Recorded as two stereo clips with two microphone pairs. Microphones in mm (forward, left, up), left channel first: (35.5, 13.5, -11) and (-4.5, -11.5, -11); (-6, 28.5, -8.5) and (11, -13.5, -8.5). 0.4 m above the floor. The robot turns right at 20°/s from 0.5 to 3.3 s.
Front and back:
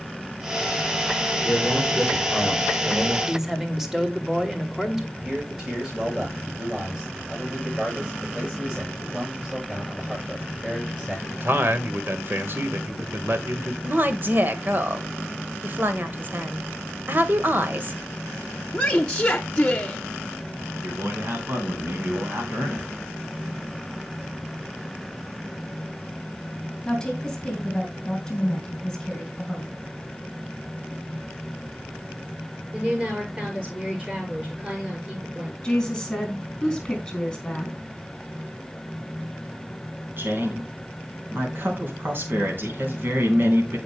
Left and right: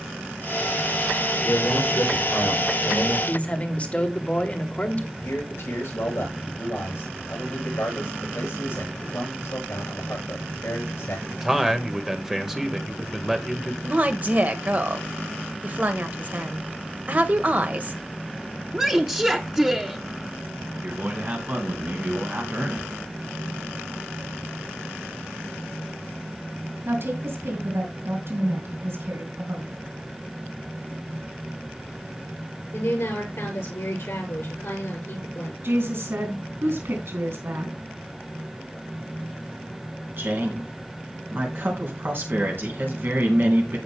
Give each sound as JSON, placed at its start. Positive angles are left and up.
{"t": 1.4, "sound": "a man speaking", "azimuth_deg": 110, "distance_m": 7.5}
{"t": 3.3, "sound": "a man speaking", "azimuth_deg": 135, "distance_m": 1.6}
{"t": 5.2, "sound": "a man speaking", "azimuth_deg": 140, "distance_m": 7.5}
{"t": 11.3, "sound": "a man speaking", "azimuth_deg": -145, "distance_m": 1.5}
{"t": 13.8, "sound": "a woman speaking", "azimuth_deg": -115, "distance_m": 1.3}
{"t": 18.7, "sound": "a woman speaking", "azimuth_deg": -10, "distance_m": 1.0}
{"t": 20.7, "sound": "a man speaking", "azimuth_deg": -110, "distance_m": 3.5}
{"t": 26.9, "sound": "a woman speaking", "azimuth_deg": -45, "distance_m": 3.5}
{"t": 32.7, "sound": "a woman speaking", "azimuth_deg": 145, "distance_m": 8.0}
{"t": 35.6, "sound": "a woman speaking", "azimuth_deg": -45, "distance_m": 4.0}
{"t": 40.2, "sound": "a woman speaking", "azimuth_deg": -105, "distance_m": 3.0}